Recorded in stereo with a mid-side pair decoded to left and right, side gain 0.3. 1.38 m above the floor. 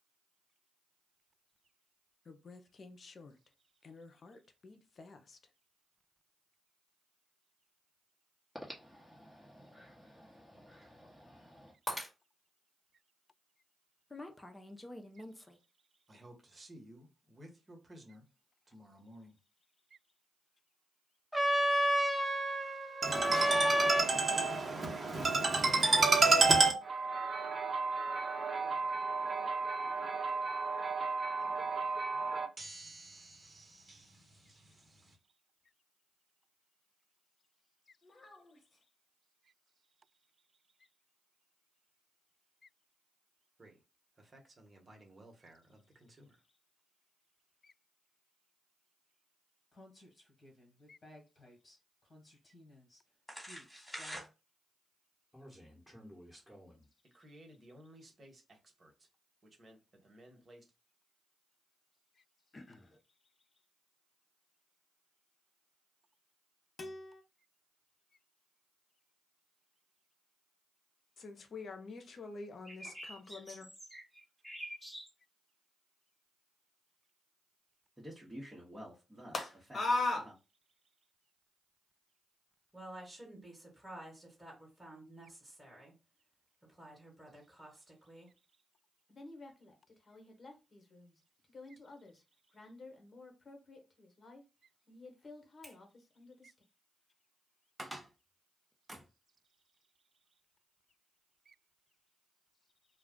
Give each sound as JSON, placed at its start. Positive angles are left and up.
{"t": 2.2, "sound": "a woman speaking", "azimuth_deg": 60, "distance_m": 0.5}
{"t": 8.6, "sound": "breathing", "azimuth_deg": 0, "distance_m": 1.1}
{"t": 11.9, "sound": "breaking glass", "azimuth_deg": 10, "distance_m": 1.4}
{"t": 14.1, "sound": "a woman speaking", "azimuth_deg": 20, "distance_m": 0.6}
{"t": 16.1, "sound": "a man speaking", "azimuth_deg": -25, "distance_m": 1.2}
{"t": 21.3, "sound": "a trumpet", "azimuth_deg": 5, "distance_m": 0.8}
{"t": 23.0, "sound": "a ringtone", "azimuth_deg": -40, "distance_m": 1.0}
{"t": 26.8, "sound": "a bell", "azimuth_deg": -50, "distance_m": 0.7}
{"t": 32.6, "sound": "a chime", "azimuth_deg": -30, "distance_m": 1.1}
{"t": 38.0, "sound": "a child speaking", "azimuth_deg": 40, "distance_m": 1.2}
{"t": 43.6, "sound": "a man speaking", "azimuth_deg": -40, "distance_m": 1.1}
{"t": 49.7, "sound": "a woman speaking", "azimuth_deg": 50, "distance_m": 1.3}
{"t": 53.3, "sound": "tearing paper", "azimuth_deg": 5, "distance_m": 1.6}
{"t": 55.3, "sound": "a man speaking", "azimuth_deg": 0, "distance_m": 1.3}
{"t": 57.0, "sound": "a man speaking", "azimuth_deg": -40, "distance_m": 1.2}
{"t": 62.5, "sound": "throat clearing", "azimuth_deg": 40, "distance_m": 0.6}
{"t": 66.8, "sound": "a guitar", "azimuth_deg": 55, "distance_m": 0.5}
{"t": 71.2, "sound": "a woman speaking", "azimuth_deg": 65, "distance_m": 0.6}
{"t": 72.7, "sound": "a bird", "azimuth_deg": 5, "distance_m": 1.2}
{"t": 78.0, "sound": "a man speaking", "azimuth_deg": -10, "distance_m": 1.1}
{"t": 79.3, "sound": "a scream", "azimuth_deg": 55, "distance_m": 1.2}
{"t": 82.7, "sound": "a woman speaking", "azimuth_deg": 5, "distance_m": 1.5}
{"t": 89.1, "sound": "a woman speaking", "azimuth_deg": 50, "distance_m": 1.1}
{"t": 95.6, "sound": "a finger snap", "azimuth_deg": 10, "distance_m": 1.5}
{"t": 97.8, "sound": "a cupboard door", "azimuth_deg": -10, "distance_m": 0.7}